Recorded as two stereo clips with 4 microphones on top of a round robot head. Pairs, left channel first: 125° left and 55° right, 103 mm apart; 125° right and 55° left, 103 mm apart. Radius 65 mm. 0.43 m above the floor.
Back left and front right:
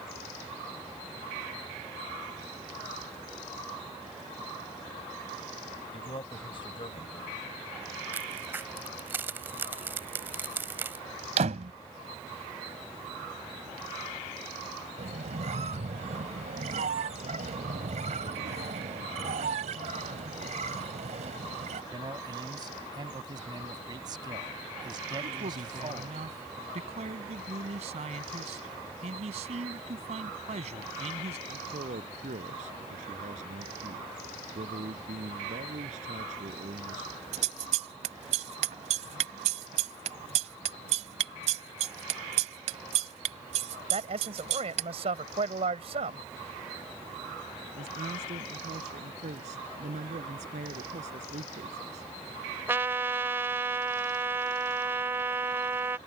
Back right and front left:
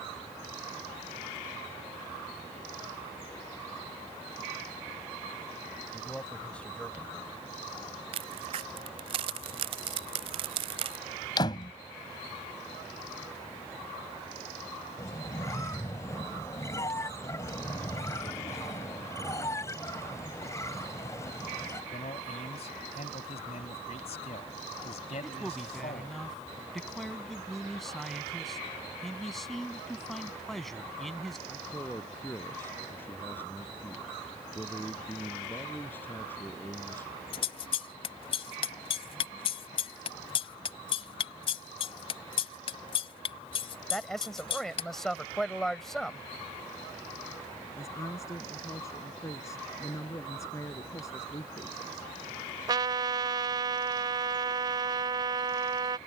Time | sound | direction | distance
5.9 | a man speaking | 160° left | ?
8.1 | a crack | 15° left | ?
11.4 | a door slam | 75° right | ?
15.0 | a squeak | 60° right | ?
21.9 | a man speaking | 105° right | ?
25.2 | a man speaking | 35° right | ?
31.5 | a man speaking | 50° right | ?
37.3 | scissors | 80° right | ?
43.9 | a man speaking | 40° right | ?
47.8 | a woman speaking | 60° right | ?
52.7 | a trumpet | 10° left | ?